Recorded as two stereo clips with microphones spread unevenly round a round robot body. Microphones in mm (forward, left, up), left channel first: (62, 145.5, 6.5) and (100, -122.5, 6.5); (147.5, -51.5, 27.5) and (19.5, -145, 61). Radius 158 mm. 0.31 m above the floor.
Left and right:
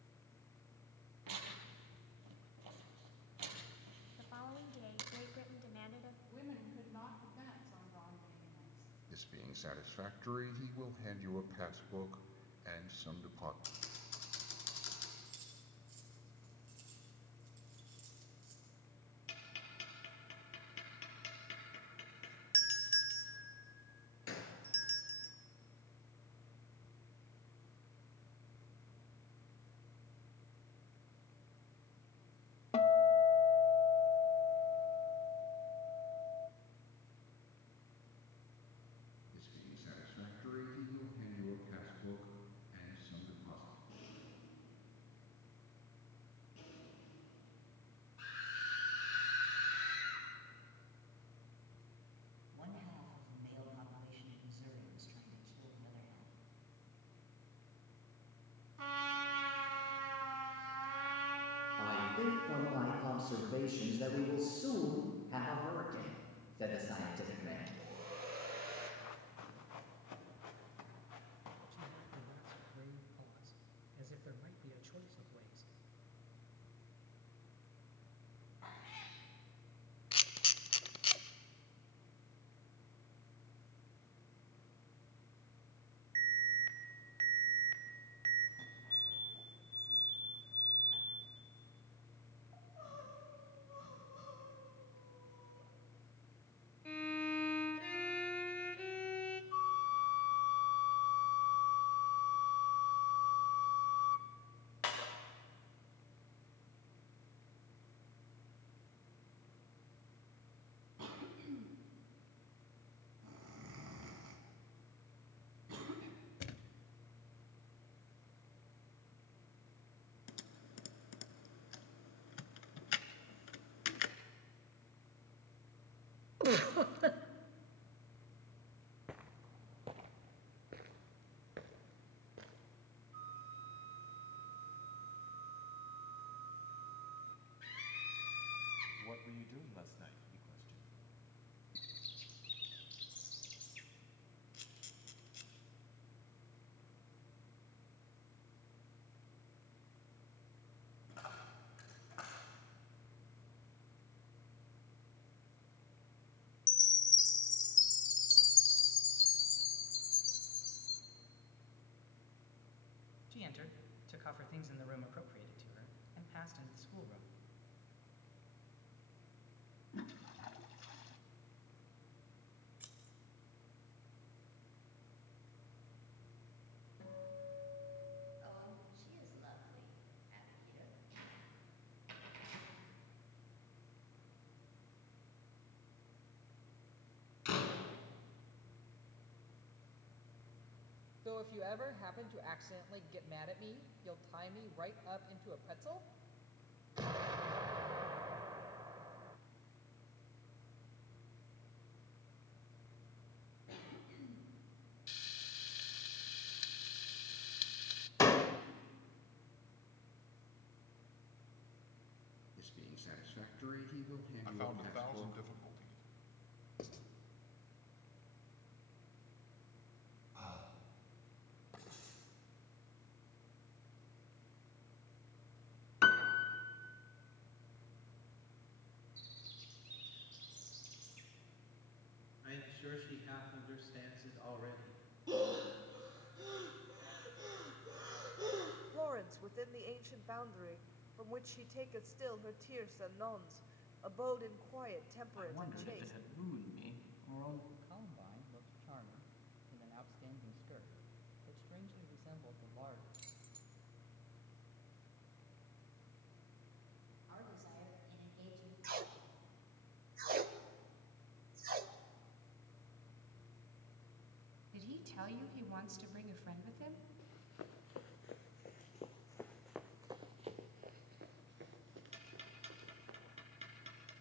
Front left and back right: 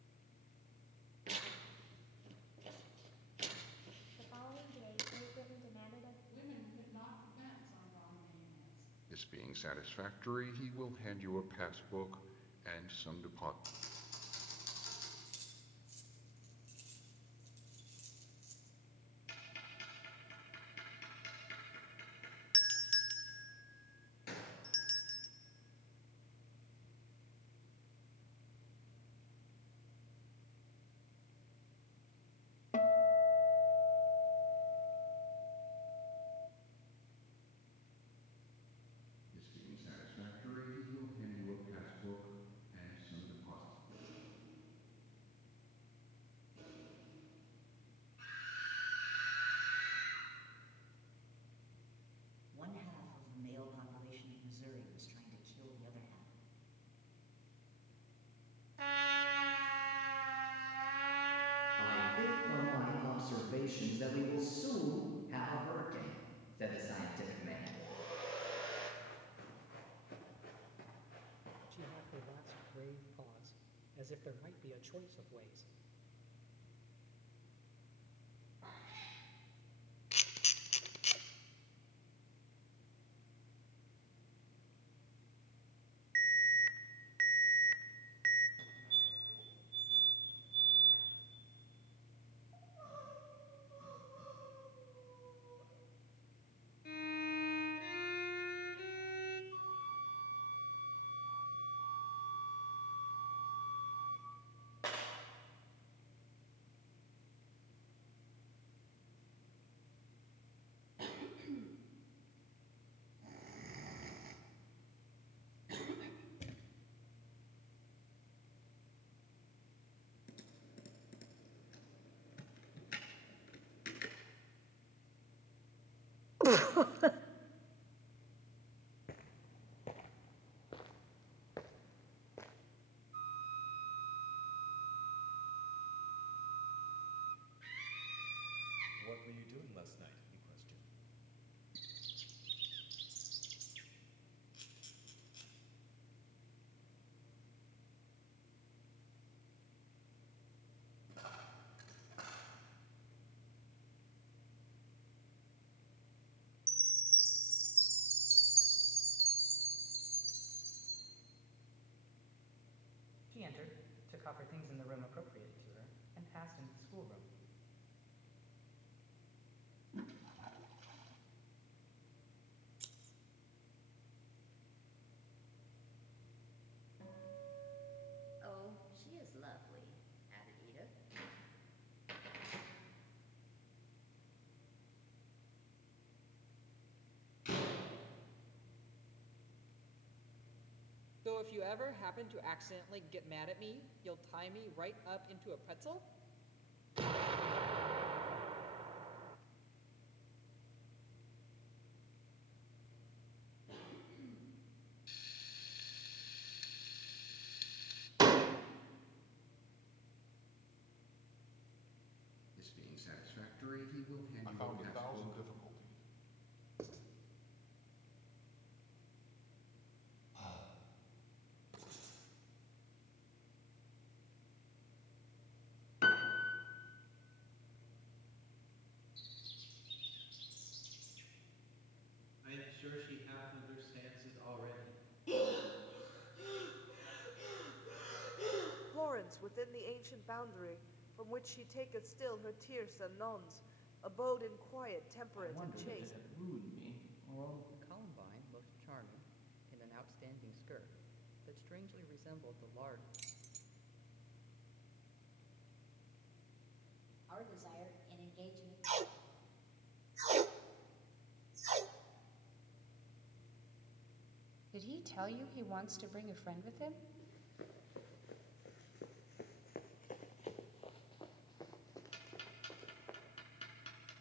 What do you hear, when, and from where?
1.3 s tearing paper: 100° right, 3.5 m
4.2 s a woman speaking: 95° left, 1.5 m
6.3 s a woman speaking: 20° left, 10 m
9.1 s a man speaking: 15° right, 1.3 m
13.6 s typing on a keyboard: 65° left, 4 m
15.2 s keys jangling: 95° right, 5 m
19.3 s ticking: 60° left, 4.5 m
22.5 s a doorbell: 10° right, 1.5 m
24.3 s a gunshot: 60° left, 3 m
32.7 s a guitar: 35° left, 0.7 m
39.3 s a man speaking: 90° left, 5 m
43.9 s a rattle: 150° left, 4.5 m
48.2 s a scream: 85° left, 9.5 m
52.5 s a man speaking: 105° right, 5.5 m
58.8 s a trumpet: 125° right, 2.5 m
61.8 s a man speaking: 25° left, 7 m
67.7 s a hair dryer: 25° right, 5 m
69.0 s running footsteps: 75° left, 3 m; by 72.6 s 100° left, 7.5 m
71.7 s a man speaking: 105° right, 1.5 m
78.6 s a cat meowing: 135° left, 3.5 m
80.1 s a camera shutter: 30° left, 0.7 m
86.2 s an alarm: 145° right, 0.7 m
88.6 s a fire alarm: straight behind, 3 m
92.5 s crying: 120° left, 7.5 m
96.8 s a violin: 15° left, 1.4 m
99.5 s a flute: 80° left, 1.1 m
104.8 s breaking glass: 115° left, 6.5 m
111.0 s a cough: 120° right, 2.5 m
116.4 s a thud: 75° left, 0.8 m
120.3 s typing on a keyboard: 90° left, 0.9 m
126.4 s a giggle: 65° right, 0.7 m
129.1 s footsteps: 5° left, 1.5 m; by 132.6 s 40° right, 3 m
133.1 s a flute: 115° right, 1.1 m
137.6 s a scream: 120° left, 2.5 m
139.0 s a man speaking: straight behind, 1.5 m
141.8 s a bird: 175° right, 0.8 m
144.5 s a camera shutter: 70° left, 2.0 m
151.1 s a dropped coin: 155° left, 5.5 m
156.7 s a chime: 130° left, 1.1 m
163.3 s a man speaking: 130° left, 1.6 m
169.9 s a toilet flushing: 150° left, 0.6 m
172.8 s scissors: 155° right, 1.0 m
177.0 s a guitar: 65° left, 6.5 m
178.4 s a woman speaking: 65° right, 4.5 m
181.1 s a cupboard door: 60° right, 7 m
187.4 s a door slam: 80° left, 2.5 m
191.2 s a woman speaking: 135° right, 0.9 m
197.0 s an explosion: 125° right, 0.7 m
203.7 s a cough: 95° left, 5.5 m
205.1 s frying: 55° left, 0.6 m
208.2 s a door slam: 155° left, 0.6 m
212.6 s a man speaking: 35° left, 4 m
214.4 s a man speaking: 70° left, 1.7 m
216.8 s writing: 135° left, 0.9 m
220.3 s breathing: straight ahead, 2.5 m
221.7 s writing: straight behind, 6 m
226.0 s a piano: 75° left, 2 m
229.2 s a bird: 20° right, 5.5 m
232.4 s a man speaking: 160° left, 4.5 m
235.3 s breathing: 5° right, 4 m
238.9 s a woman speaking: 10° right, 1.0 m
245.4 s a man speaking: 85° left, 2.5 m
247.7 s a man speaking: 145° right, 1.1 m
253.1 s keys jangling: 135° right, 0.6 m
257.3 s a woman speaking: 50° right, 10 m
258.8 s tape being pulled: 110° right, 0.7 m
264.7 s a woman speaking: 75° right, 1.7 m
267.2 s running footsteps: 75° left, 2 m; by 273.1 s 45° right, 3.5 m
272.1 s ticking: 15° right, 3.5 m